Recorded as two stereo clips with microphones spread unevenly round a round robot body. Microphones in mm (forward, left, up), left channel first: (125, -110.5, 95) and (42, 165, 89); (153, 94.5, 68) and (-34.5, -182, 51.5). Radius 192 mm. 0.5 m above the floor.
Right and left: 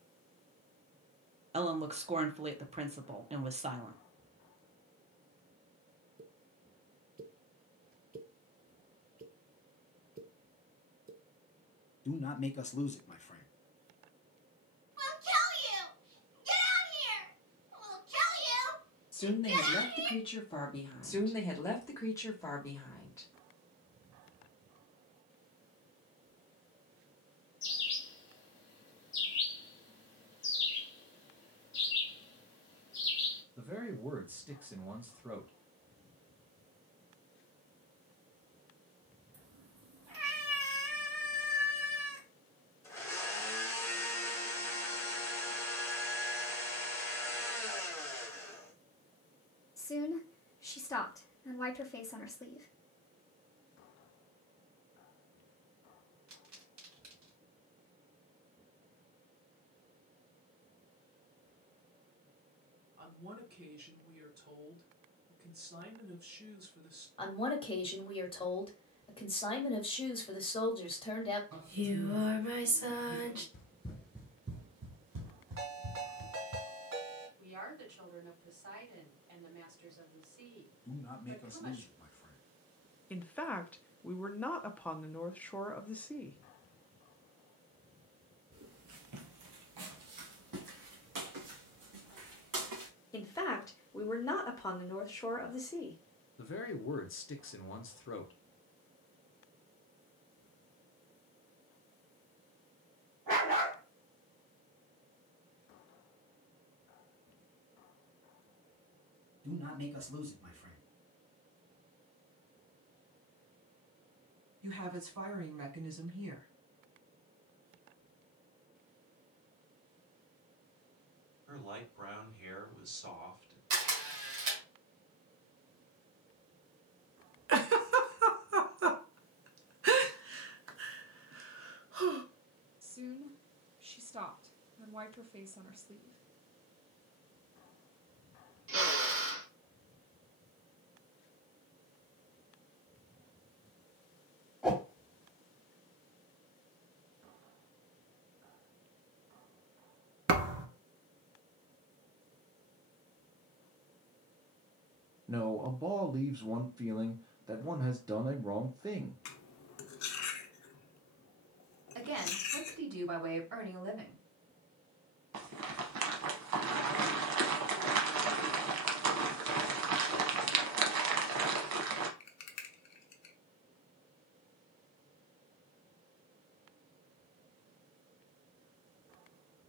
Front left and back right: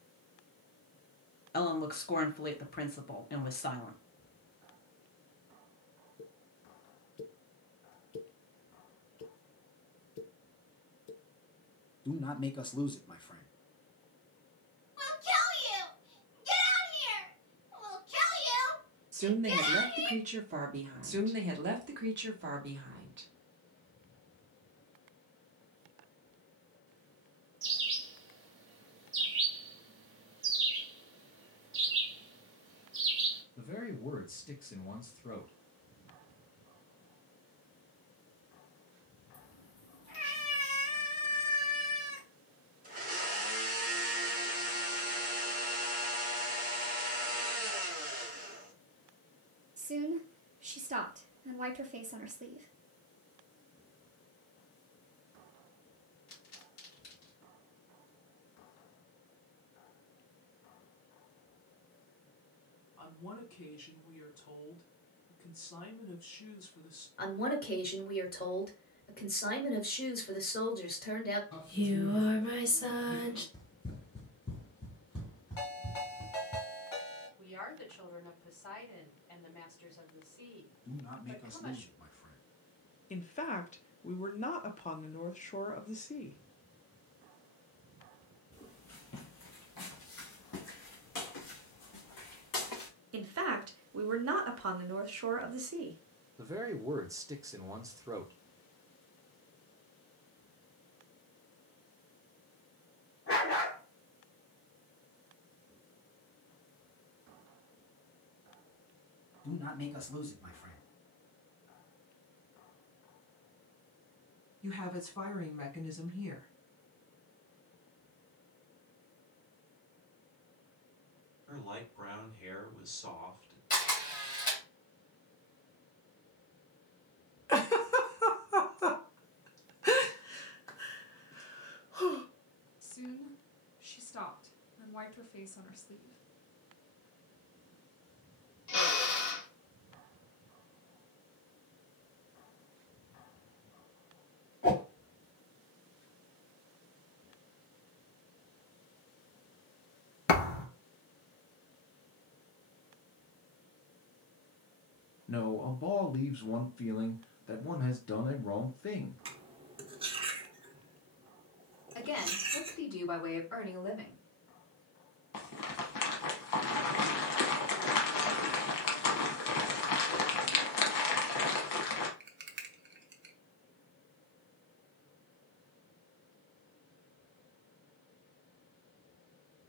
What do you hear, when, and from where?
1.5 s a woman speaking: 75° left, 0.9 m
6.2 s a pop: 45° left, 0.7 m
12.1 s a man speaking: 20° right, 0.8 m
15.0 s a shout: 75° left, 2.5 m
19.1 s a woman speaking: 120° right, 1.1 m
21.0 s a woman speaking: 150° right, 1.2 m
27.6 s a bird: 95° right, 1.3 m
33.6 s a man speaking: 35° left, 1.1 m
39.3 s a cat meowing: 85° left, 3 m
42.8 s a blender: 145° right, 1.5 m
49.8 s a woman speaking: 140° right, 1.0 m
56.3 s a pop: 85° left, 2.5 m
63.0 s a woman speaking: 55° left, 1.8 m
67.2 s a woman speaking: 5° right, 1.6 m
71.5 s singing: 130° left, 2 m
73.5 s running footsteps: 20° right, 0.7 m; by 76.6 s 140° left, 1.8 m
75.6 s a ringtone: 80° left, 2.5 m
77.4 s a woman speaking: 120° left, 2.5 m
80.8 s a man speaking: 10° left, 1.7 m
83.1 s a woman speaking: 10° left, 0.7 m
88.5 s footsteps: 130° left, 0.5 m; by 92.9 s 95° left, 2.5 m
93.1 s a woman speaking: 150° right, 0.9 m
96.4 s a man speaking: 50° right, 0.9 m
103.3 s a dog barking: 115° left, 1.7 m
109.4 s a man speaking: 85° left, 3 m
114.6 s a woman speaking: 135° left, 2 m
121.5 s a man speaking: 115° left, 2.5 m
123.7 s a camera shutter: 125° left, 1.9 m
127.5 s a giggle: 135° left, 0.6 m
132.8 s a woman speaking: 45° left, 1.1 m
138.7 s a drill: 65° left, 1.4 m
144.6 s a whoosh: 20° left, 1.8 m
150.3 s a thud: 80° left, 1.4 m
155.3 s a man speaking: 40° left, 0.8 m
159.2 s cutlery clinking: 50° right, 0.7 m
161.9 s a woman speaking: 105° left, 2.5 m
165.3 s a rattle: 80° left, 0.7 m
172.2 s a rattle: 75° right, 0.7 m